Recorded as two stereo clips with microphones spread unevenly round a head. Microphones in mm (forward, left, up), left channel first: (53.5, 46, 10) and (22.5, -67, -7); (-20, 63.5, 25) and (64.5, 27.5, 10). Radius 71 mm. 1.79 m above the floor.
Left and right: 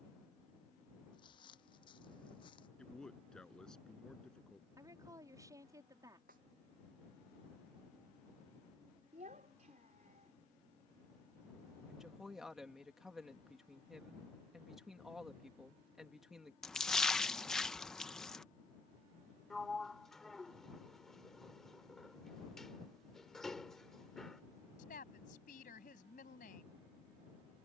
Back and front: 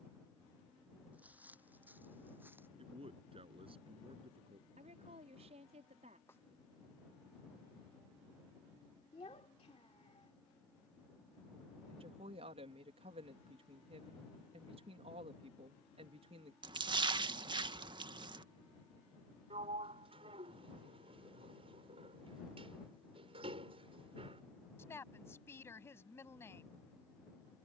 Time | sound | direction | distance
1.1 | footsteps | 55° left | ?
2.8 | a man speaking | 10° right | ?
4.8 | a woman speaking | 45° right | ?
6.3 | a snare drum | 130° right | ?
9.1 | a child speaking | 150° right | ?
11.9 | a woman speaking | 15° right | ?
16.6 | a splash | straight ahead | ?
19.5 | a sliding door | 10° right | ?
24.8 | a woman speaking | 95° left | ?